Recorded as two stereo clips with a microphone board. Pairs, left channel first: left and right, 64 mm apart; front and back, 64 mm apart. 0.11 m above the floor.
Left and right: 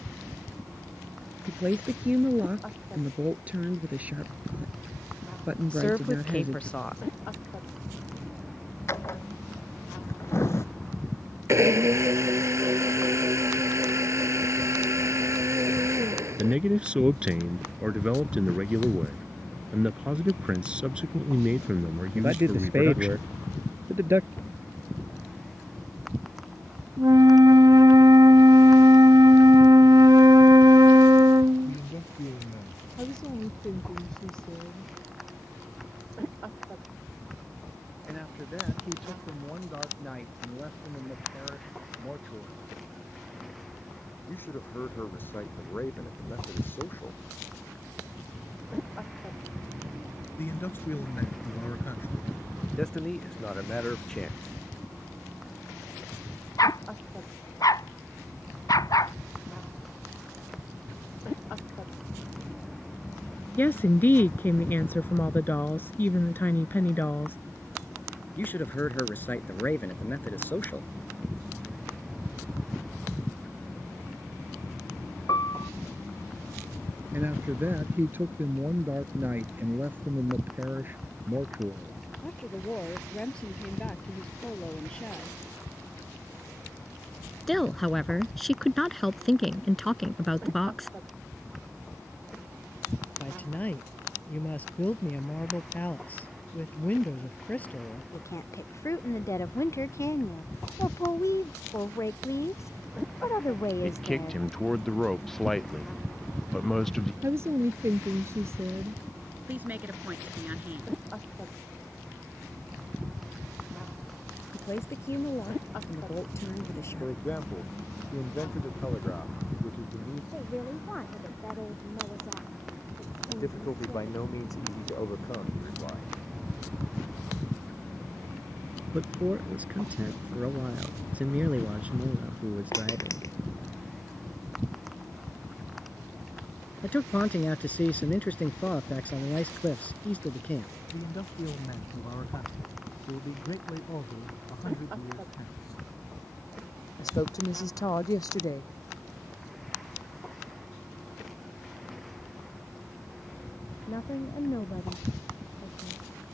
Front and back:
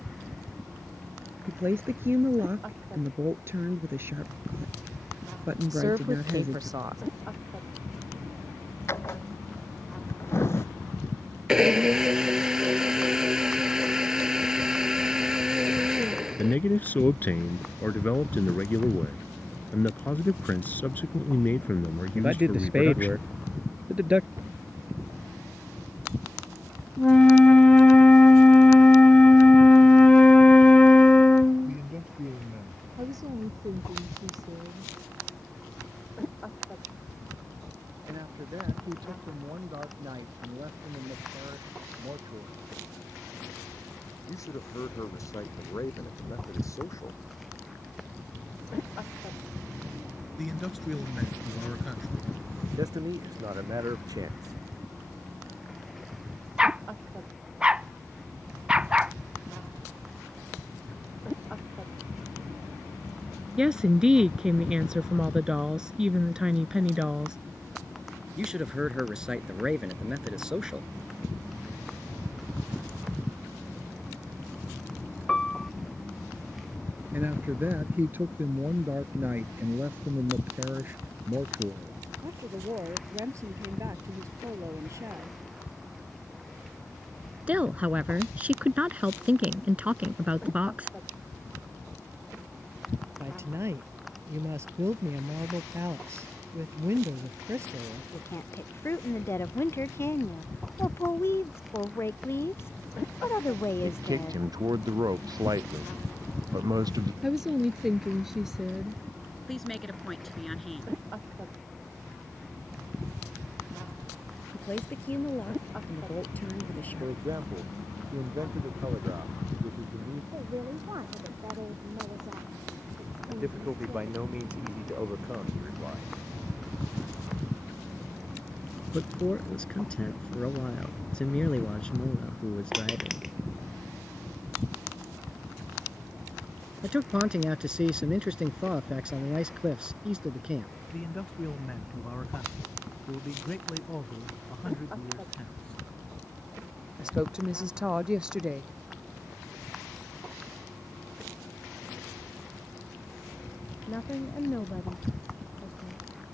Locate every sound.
1.5 s a woman speaking: 145° right
5.7 s a woman speaking: 160° left
8.9 s a drawer: 45° left
11.5 s a blender: 100° right
16.4 s a man speaking: 30° right
22.1 s a man speaking: 115° right
24.4 s a cupboard door: 140° left
27.0 s a flute: 70° right
31.6 s a man speaking: 110° left
33.0 s a woman speaking: 170° left
38.1 s a man speaking: 175° left
44.3 s a man speaking: 35° left
50.4 s a man speaking: 90° left
52.8 s a man speaking: 170° left
56.6 s a dog barking: 105° left
63.6 s a woman speaking: 110° left
68.4 s a man speaking: 110° left
75.3 s a piano: 80° left
77.1 s a man speaking: 135° right
82.2 s a woman speaking: 160° left
87.5 s a woman speaking: 175° left
93.2 s a woman speaking: 150° left
98.1 s a woman speaking: 50° left
103.8 s a man speaking: 175° left
107.2 s a woman speaking: 100° right
109.5 s a woman speaking: 80° right
114.5 s a woman speaking: 60° left
117.0 s a man speaking: 155° left
120.3 s a woman speaking: 170° left
123.3 s a man speaking: 110° left
128.9 s a man speaking: 55° right
132.7 s crushing: 100° left
136.8 s a man speaking: 120° left
140.9 s a man speaking: 75° left
147.0 s a woman speaking: 105° left
153.9 s a woman speaking: 65° left